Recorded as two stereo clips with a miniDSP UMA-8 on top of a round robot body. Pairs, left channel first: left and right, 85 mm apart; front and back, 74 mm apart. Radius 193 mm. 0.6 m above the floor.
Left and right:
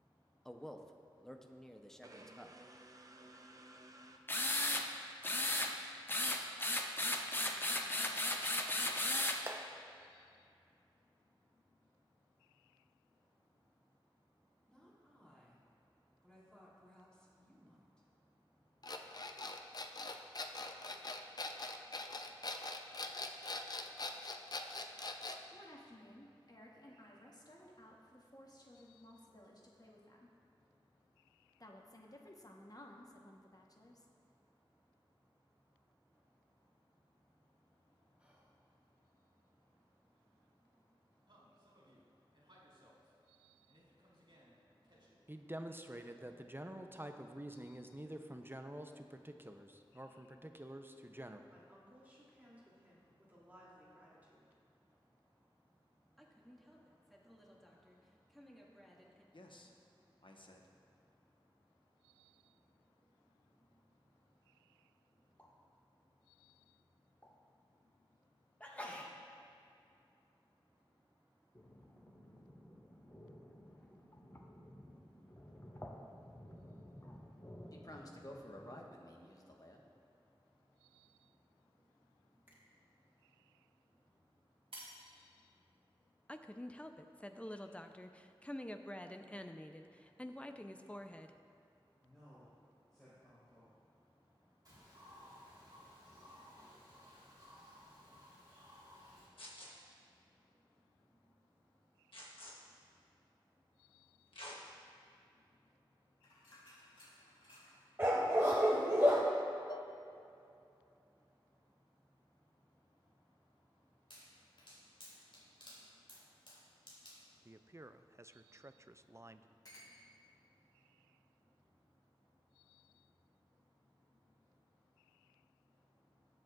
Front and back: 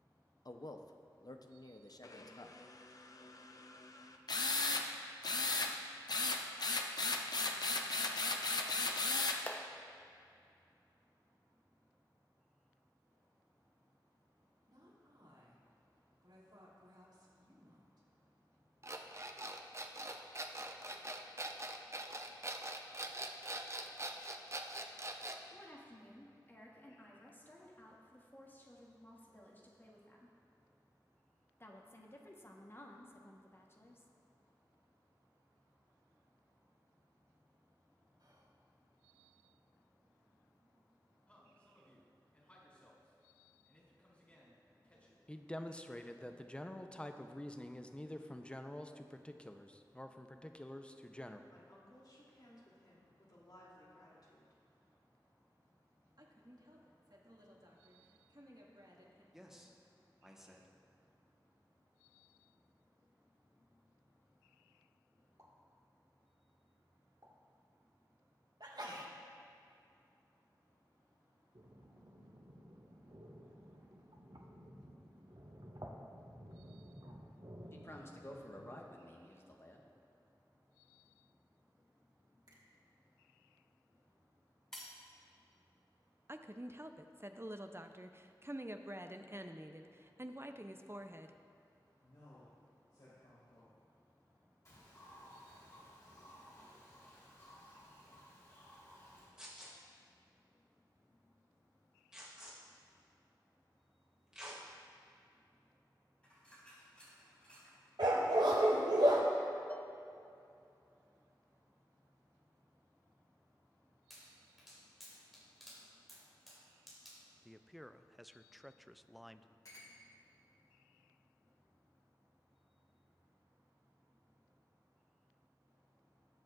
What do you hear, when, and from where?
0.5 s a man speaking: 5° left, 0.8 m
2.0 s a blender: 40° right, 0.6 m
4.3 s a drill: 25° left, 0.7 m
9.5 s a clap: 55° right, 0.9 m
14.7 s a woman speaking: 170° left, 3 m
18.8 s an alarm clock: 130° left, 0.6 m
25.5 s a woman speaking: 60° left, 1.8 m
31.6 s a woman speaking: 50° left, 1.2 m
38.2 s whispering: 165° right, 3 m
41.3 s a man speaking: 70° right, 3.5 m
45.3 s a man speaking: 60° right, 0.8 m
51.5 s a woman speaking: 20° right, 3 m
56.2 s a woman speaking: straight behind, 1.9 m
59.3 s a man speaking: 95° left, 1.3 m
65.4 s a pop: 160° left, 2 m
68.6 s a sneeze: 160° left, 1.7 m
71.5 s breathing: 150° left, 0.8 m
77.7 s a man speaking: 50° left, 1.4 m
82.5 s a finger snap: 155° right, 2.5 m
84.7 s breaking glass: 85° right, 2 m
86.3 s a woman speaking: 155° left, 0.7 m
92.0 s a man speaking: 10° left, 3.5 m
94.7 s a bird: 45° right, 4 m
99.4 s tearing paper: 100° left, 2 m
106.2 s a dropped coin: 75° left, 3.5 m
108.0 s a dog barking: 155° right, 0.7 m
109.7 s dishes clattering: 65° left, 0.7 m
114.1 s a pop: 90° left, 3.5 m
117.5 s a man speaking: 90° right, 0.5 m
119.7 s a clink: 45° left, 1.5 m